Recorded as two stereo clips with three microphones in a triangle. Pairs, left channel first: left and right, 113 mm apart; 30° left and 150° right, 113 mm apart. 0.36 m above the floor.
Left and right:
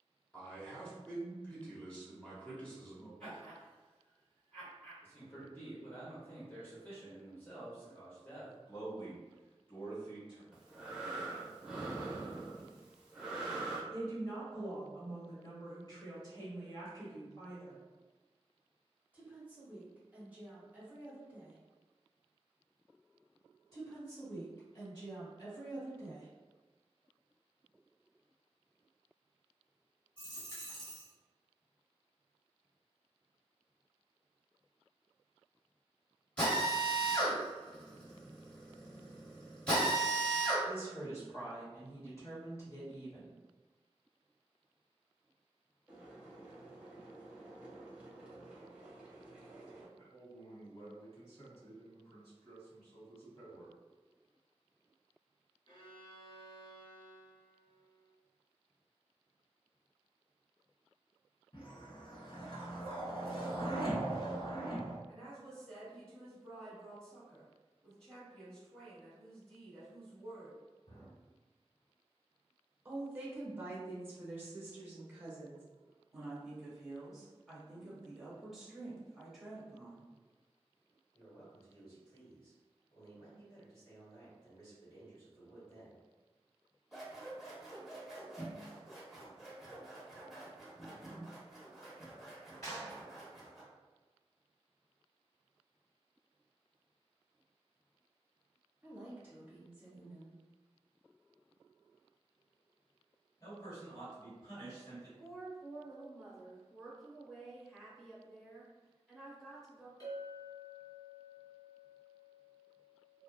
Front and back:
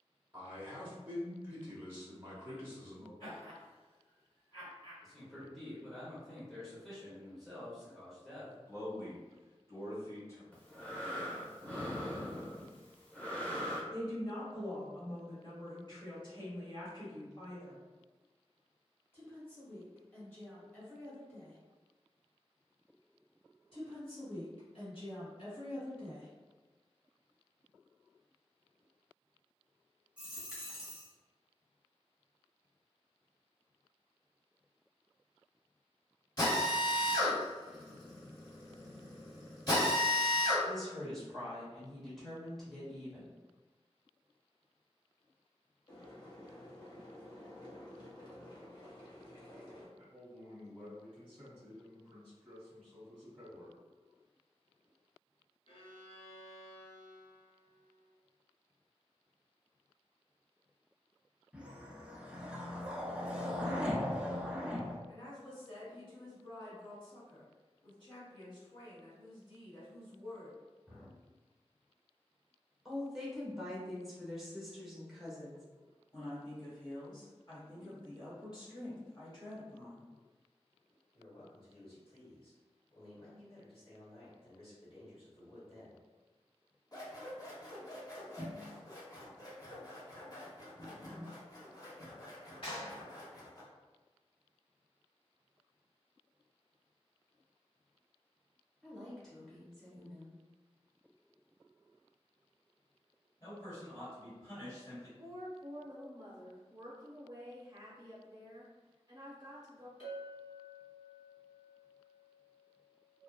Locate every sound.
0.3 s a man speaking: 155° left, 0.9 m
3.2 s laughter: 10° left, 1.9 m
5.0 s a man speaking: 115° left, 0.9 m
8.7 s a man speaking: 80° left, 1.4 m
10.5 s breathing: 20° right, 0.7 m
13.9 s a woman speaking: 55° left, 1.2 m
19.1 s a woman speaking: 25° right, 1.3 m
23.7 s a woman speaking: 30° left, 1.7 m
30.2 s a dropped coin: 130° left, 0.8 m
36.4 s a drill: 20° left, 1.8 m
40.7 s a woman speaking: 110° left, 1.0 m
45.9 s boiling: 15° right, 0.8 m
50.0 s a man speaking: 130° left, 1.3 m
55.7 s a violin: 50° left, 0.6 m
61.5 s a whoosh: 130° left, 0.6 m
65.1 s a woman speaking: 15° left, 1.8 m
70.9 s a drawer: 120° left, 1.2 m
72.8 s a woman speaking: 65° right, 0.8 m
76.1 s a woman speaking: 5° right, 1.2 m
81.1 s a man speaking: 40° left, 1.6 m
86.9 s scissors: straight ahead, 0.7 m
92.6 s a clap: 40° left, 1.8 m
98.8 s a woman speaking: 50° right, 1.2 m
103.4 s a man speaking: 60° left, 1.7 m
105.2 s a woman speaking: 175° left, 1.0 m
110.0 s a clink: 45° left, 1.7 m